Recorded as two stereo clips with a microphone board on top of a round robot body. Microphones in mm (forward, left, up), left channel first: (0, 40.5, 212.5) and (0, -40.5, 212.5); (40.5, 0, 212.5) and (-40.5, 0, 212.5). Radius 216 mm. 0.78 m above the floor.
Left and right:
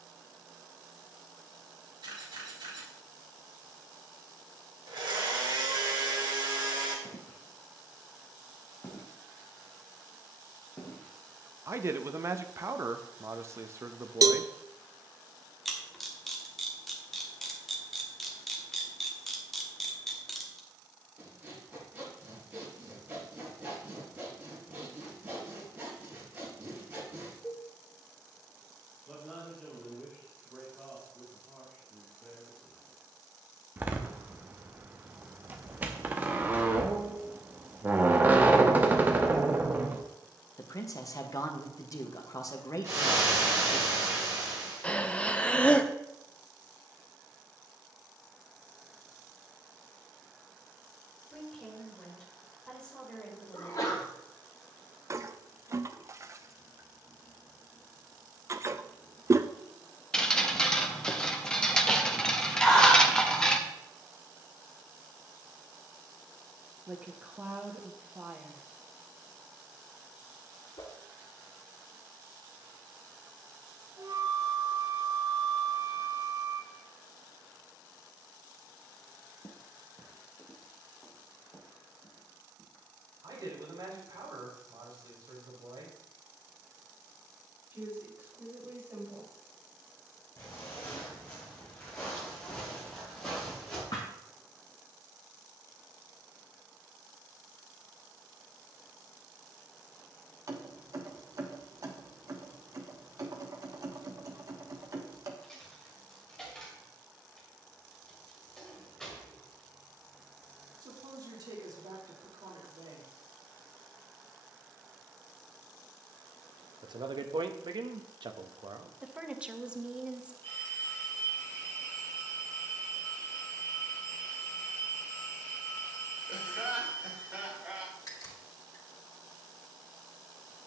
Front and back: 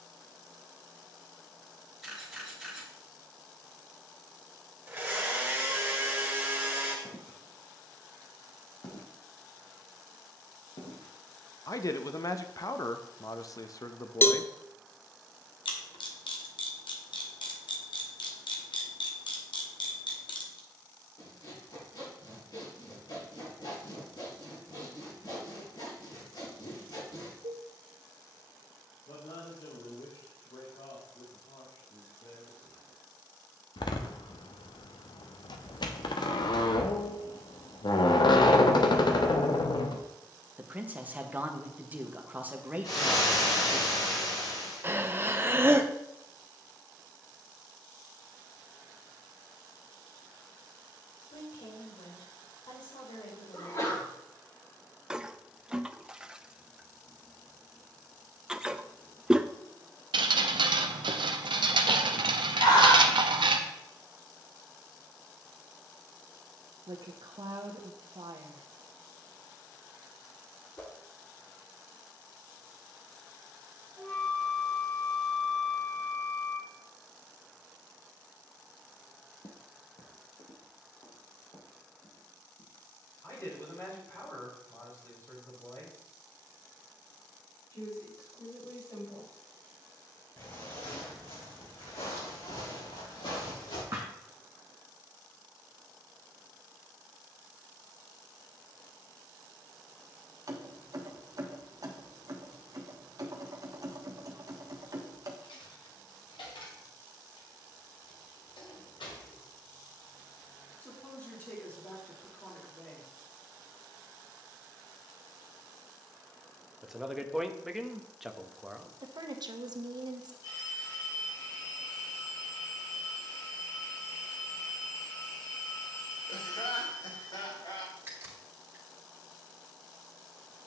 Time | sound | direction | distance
2.0 | a camera shutter | 90° right | 4.5 m
4.9 | a blender | 110° right | 2.5 m
7.0 | footsteps | 60° left | 1.9 m
11.7 | a man speaking | 40° right | 0.8 m
14.2 | a cowbell | 55° right | 0.7 m
15.7 | a camera shutter | straight ahead | 1.4 m
21.2 | sawing | 25° right | 5.5 m
27.4 | a cowbell | 175° left | 1.1 m
29.1 | a man speaking | straight ahead | 3 m
33.8 | a door slam | 25° right | 0.8 m
40.6 | a man speaking | 115° left | 1.5 m
42.8 | frying | 40° right | 0.7 m
44.8 | breathing | 150° left | 1.0 m
51.2 | a woman speaking | 10° left | 4 m
53.5 | a sneeze | 45° left | 3.5 m
55.1 | a toilet flushing | 105° right | 0.8 m
60.1 | dripping | 170° left | 0.7 m
62.6 | a scream | 5° left | 3 m
66.9 | a woman speaking | 160° right | 1.1 m
70.8 | a whoosh | 65° left | 1.1 m
74.0 | a flute | 50° right | 4.5 m
79.4 | footsteps | 40° left | 1.0 m
83.2 | a man speaking | 55° right | 5 m
87.7 | a woman speaking | 30° right | 5 m
90.4 | footsteps | 40° left | 3 m
93.9 | a thud | 125° left | 0.7 m
100.5 | keys jangling | 135° right | 1.3 m
105.4 | a dropped coin | 5° left | 2.0 m
110.8 | a woman speaking | 65° right | 4 m
116.8 | a man speaking | 90° right | 1.0 m
119.0 | a woman speaking | 165° right | 1.2 m
120.4 | a phone ringing | 30° left | 2.5 m
126.3 | laughter | 15° right | 3.5 m
128.0 | a crack | 125° left | 2.5 m